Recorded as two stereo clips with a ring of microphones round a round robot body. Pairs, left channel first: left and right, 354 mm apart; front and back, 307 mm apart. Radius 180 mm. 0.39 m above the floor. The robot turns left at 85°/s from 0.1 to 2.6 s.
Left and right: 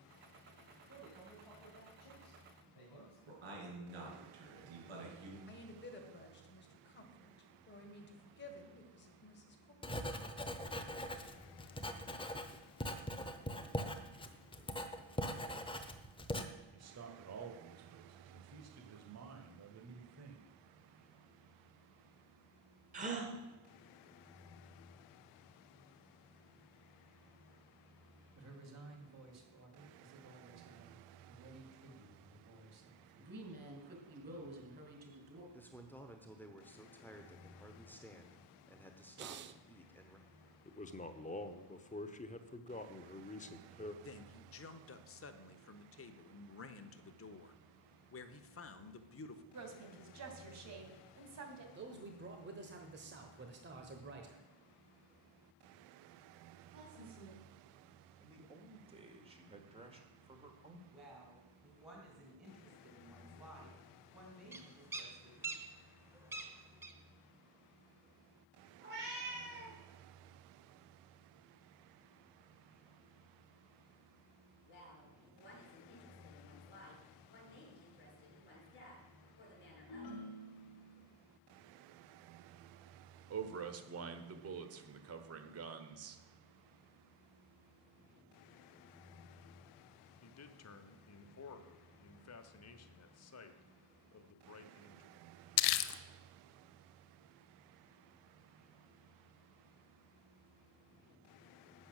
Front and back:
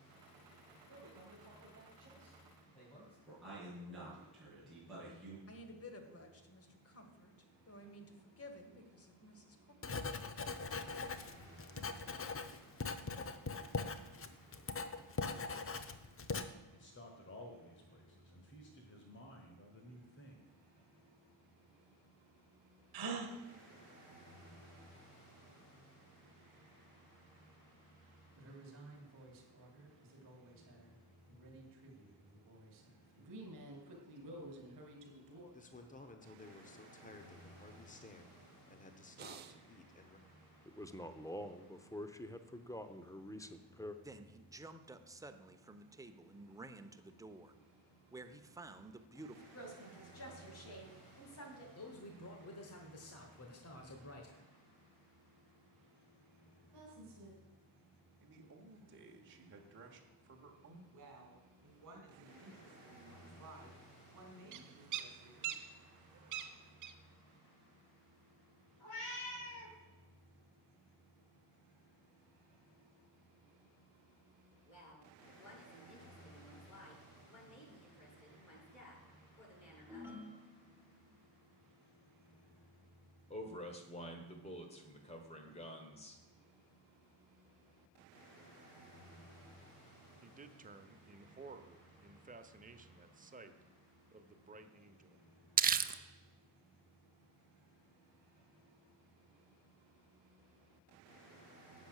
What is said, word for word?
I am not eternity, but I do. I ain't a bit obliged to Mister Comfort, though I mean to forgive it because of Missus Cooper. He stopped at all of these places and feasted his mind on a new thing. But her resigned voice brought it as the walrus had, ready tribute to the voice. The green man quickly rose and hurried to the door. This went on until they were so tired they could hardly stand and had to stop to eat and rest. It was not long before she had forgotten her recent peril. Then he jumped up suddenly from the table and ran to the door, where he found the beautiful Rosepink is just her shade, and someday those we brought with us out of the south, where the stars are brighter. Pleasantswood. In the old days, she had dressed for her own. Well, if one isn't interested in one's body, one may be interested. Over us whined the bullets from the covering guns. He did turn in horror, in fascination at sight of the bright angel.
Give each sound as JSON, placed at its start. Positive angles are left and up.
{"t": 0.9, "sound": "a man speaking", "azimuth_deg": -145, "distance_m": 3.5}
{"t": 3.3, "sound": "a man speaking", "azimuth_deg": -90, "distance_m": 5.0}
{"t": 5.5, "sound": "a woman speaking", "azimuth_deg": 35, "distance_m": 2.0}
{"t": 9.8, "sound": "writing", "azimuth_deg": 20, "distance_m": 0.9}
{"t": 16.7, "sound": "a man speaking", "azimuth_deg": -50, "distance_m": 1.4}
{"t": 22.9, "sound": "a gasp", "azimuth_deg": -160, "distance_m": 1.9}
{"t": 28.4, "sound": "a man speaking", "azimuth_deg": -130, "distance_m": 3.0}
{"t": 33.2, "sound": "a woman speaking", "azimuth_deg": -155, "distance_m": 3.5}
{"t": 35.5, "sound": "a man speaking", "azimuth_deg": 10, "distance_m": 1.0}
{"t": 39.2, "sound": "breathing", "azimuth_deg": -135, "distance_m": 0.6}
{"t": 40.6, "sound": "a man speaking", "azimuth_deg": 65, "distance_m": 0.8}
{"t": 44.0, "sound": "a man speaking", "azimuth_deg": 105, "distance_m": 0.9}
{"t": 49.5, "sound": "a woman speaking", "azimuth_deg": -45, "distance_m": 2.5}
{"t": 51.8, "sound": "a man speaking", "azimuth_deg": -35, "distance_m": 1.3}
{"t": 56.7, "sound": "a woman speaking", "azimuth_deg": -140, "distance_m": 3.0}
{"t": 58.2, "sound": "a man speaking", "azimuth_deg": -155, "distance_m": 1.6}
{"t": 60.9, "sound": "a woman speaking", "azimuth_deg": -165, "distance_m": 2.5}
{"t": 64.5, "sound": "a bird", "azimuth_deg": -170, "distance_m": 1.0}
{"t": 68.8, "sound": "a cat meowing", "azimuth_deg": -25, "distance_m": 5.0}
{"t": 74.7, "sound": "a woman speaking", "azimuth_deg": 30, "distance_m": 6.0}
{"t": 79.9, "sound": "a ringtone", "azimuth_deg": 95, "distance_m": 1.5}
{"t": 83.3, "sound": "a man speaking", "azimuth_deg": -65, "distance_m": 1.3}
{"t": 90.2, "sound": "a man speaking", "azimuth_deg": 120, "distance_m": 1.1}
{"t": 95.6, "sound": "crumpling", "azimuth_deg": 115, "distance_m": 0.6}